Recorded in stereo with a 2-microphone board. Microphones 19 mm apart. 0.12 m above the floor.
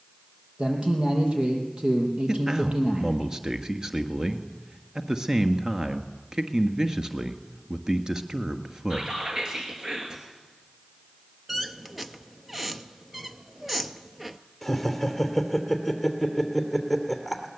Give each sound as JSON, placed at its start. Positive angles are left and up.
{"t": 0.6, "sound": "a man speaking", "side_deg": -55, "distance_m": 5.0}
{"t": 2.3, "sound": "a man speaking", "side_deg": -35, "distance_m": 1.5}
{"t": 8.9, "sound": "whispering", "side_deg": -35, "distance_m": 2.5}
{"t": 11.5, "sound": "a squeak", "side_deg": -10, "distance_m": 0.8}
{"t": 14.6, "sound": "laughter", "side_deg": 0, "distance_m": 2.5}